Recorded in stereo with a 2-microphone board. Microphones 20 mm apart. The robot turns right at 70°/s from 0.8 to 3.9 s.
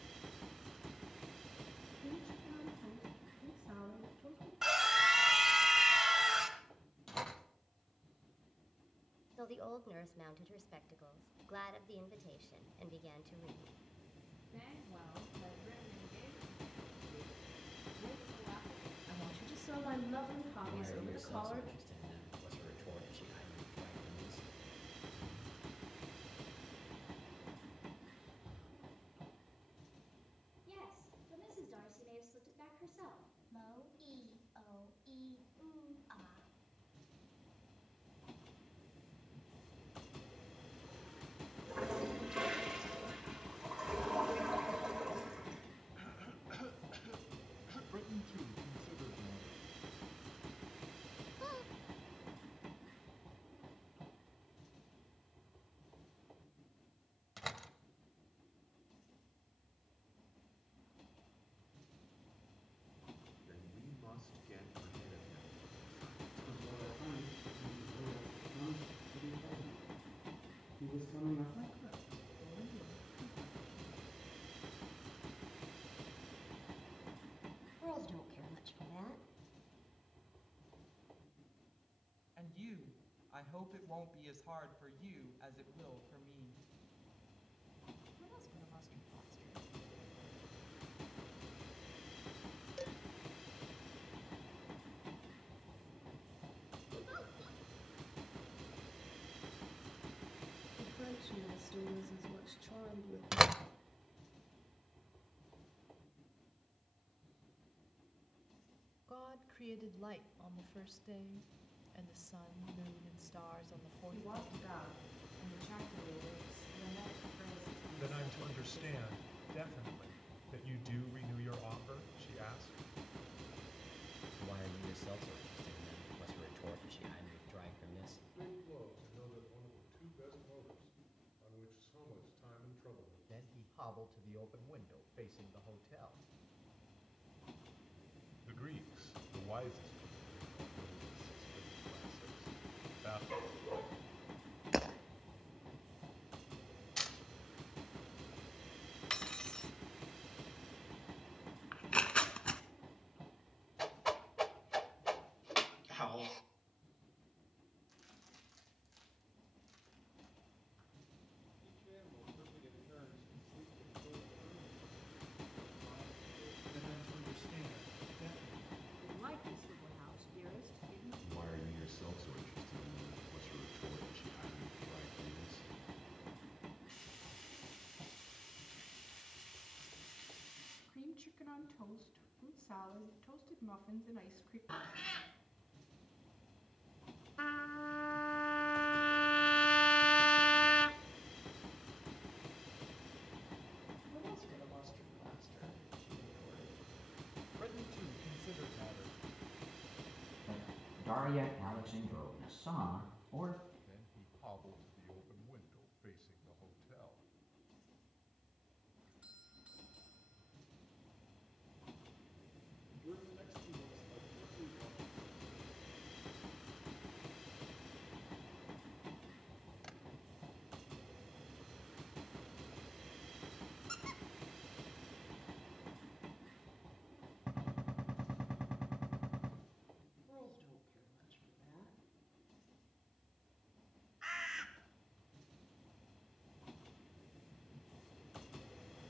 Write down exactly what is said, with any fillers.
Each content takes hours to complete. So the old nurse mounted her spectacles, glad of the invitation, and began to read. Banwell had written engagement. Dear Mister Appleton, I want you to sell my lovely copies over the collar. Interested in him was a retort as she idly flicked the news. Yes, but Missus Darcy may have slipped it back herself. Mo e o e ooh ah. Written to considered matter. Then we must get ahead of him, decided Tom. His Royal Highness with Missus Wales had promised to be present. He was coming up. Am I correct? Roland York and Arthur Channing. Girls don't care much for that. And you, I hope it won't be as hard for you as it will for me. What else could have lost her posture? She retorted. The French minister was as much charmed with God created light on the first day, and the sun, moon, and stars on the fourth day. He walked day. about and ejaculated splenetic phrases on the Then I'm to understand, definitely, that you do renew your offer, she asked. Why are you yourself so interested in them, was her retort as she eyed me with dry grimness. It's a big blow to know that one of the two best motors, on which so much time and trouble. Then he hobbled to the open window facing the hotel. The Greeks, the wisest people in our limited system of classics, about... Ow. Each animal took it in turns to sleep in closed rooms at night, then climbed into... Then I'm to understand, definitely. We like this little house, dearest, hidden... Why are you yourself so interested in them, was her retort as she eyed me with dry grimness. Cream chicken on toast, fruit salad, toasted muffins, and ice cream... What else could have lost her plaster? She retorted. Written to considered matter. But Darya Alexandrovna saw, or... Then he hobbled to the open window facing the hotel. During the next two months, I carefully watched the situation. Girls don't care much for that.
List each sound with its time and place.
1.9 s a woman speaking: 115° left, 4 m; by 4.5 s 110° right, 4 m
4.6 s a scream: 15° right (ahead or behind), 1.5 m
7.1 s a door slam: 25° left (ahead or behind), 7 m
9.4 s a woman speaking: 10° left (ahead or behind), 0.9 m
14.5 s a woman speaking: 20° right (ahead or behind), 4.5 m
19.1 s a woman speaking: 5° left (ahead or behind), 4.5 m
20.6 s a man speaking: 5° left (ahead or behind), 7.5 m
25.1 s breathing: 35° right (ahead or behind), 3 m
30.7 s a woman speaking: 25° right (ahead or behind), 6.5 m
33.5 s a woman speaking: 35° left (ahead or behind), 2.5 m
39.6 s a toilet flushing: 30° right (ahead or behind), 7 m
46.0 s a cough: 35° left (ahead or behind), 1.6 m
47.9 s a man speaking: 45° right (ahead or behind), 1.8 m
51.4 s a squeak: 30° left (ahead or behind), 0.5 m
57.4 s a door slam: 5° left (ahead or behind), 1.2 m
63.5 s a man speaking: 35° left (ahead or behind), 3.5 m
66.5 s a man speaking: 80° left, 6.5 m
71.5 s a woman speaking: 40° left (ahead or behind), 3.5 m
77.8 s a woman speaking: 35° left (ahead or behind), 2.5 m
82.4 s a woman speaking: 10° right (ahead or behind), 1.8 m
88.2 s a woman speaking: 5° right (ahead or behind), 3 m
92.8 s dishes clattering: 20° left (ahead or behind), 0.5 m
96.9 s a giggle: 25° right (ahead or behind), 2 m
100.8 s a woman speaking: 5° right (ahead or behind), 4.5 m
103.3 s a door slam: 25° right (ahead or behind), 0.7 m
109.1 s a woman speaking: 10° right (ahead or behind), 1.0 m
114.1 s a woman speaking: 70° left (ahead or behind), 5 m
118.0 s a man speaking: 20° left (ahead or behind), 1.4 m
124.4 s a man speaking: 5° right (ahead or behind), 1.2 m
128.1 s a man speaking: 50° left (ahead or behind), 5.5 m
133.3 s a man speaking: 30° right (ahead or behind), 1.2 m
138.5 s a man speaking: 30° right (ahead or behind), 1.3 m
143.3 s a dog barking: 35° left (ahead or behind), 2.5 m
144.7 s breaking glass: 10° right (ahead or behind), 1.5 m
147.0 s a camera shutter: 20° left (ahead or behind), 1.5 m
149.1 s cutlery clinking: 35° left (ahead or behind), 0.5 m
151.7 s tearing paper: 65° left (ahead or behind), 0.7 m
153.8 s a whoosh: 10° left (ahead or behind), 0.5 m
157.9 s a crack: 15° left (ahead or behind), 6.5 m
161.6 s a man speaking: 30° left (ahead or behind), 9.5 m
166.7 s a man speaking: 25° right (ahead or behind), 5.5 m
169.0 s a woman speaking: 70° right (ahead or behind), 3 m
171.2 s a man speaking: 60° left (ahead or behind), 2.5 m
176.9 s frying: 35° left (ahead or behind), 10 m
180.9 s a woman speaking: 60° left (ahead or behind), 2.5 m
184.7 s a cat meowing: 55° left (ahead or behind), 1.4 m
187.4 s a trumpet: 75° left (ahead or behind), 0.6 m
194.1 s a woman speaking: 45° left (ahead or behind), 10 m
197.6 s a man speaking: 30° right (ahead or behind), 1.7 m
200.5 s a man speaking: 15° right (ahead or behind), 3 m
203.9 s a man speaking: 30° left (ahead or behind), 1.4 m
209.0 s a doorbell: 65° right (ahead or behind), 6 m
213.0 s a man speaking: 30° right (ahead or behind), 6.5 m
219.8 s tapping: 25° left (ahead or behind), 1.2 m
223.9 s a squeak: 45° left (ahead or behind), 1.5 m
227.5 s a gunshot: 50° right (ahead or behind), 1.3 m
230.3 s a woman speaking: 65° left (ahead or behind), 5.5 m
234.2 s a bird: 25° right (ahead or behind), 1.8 m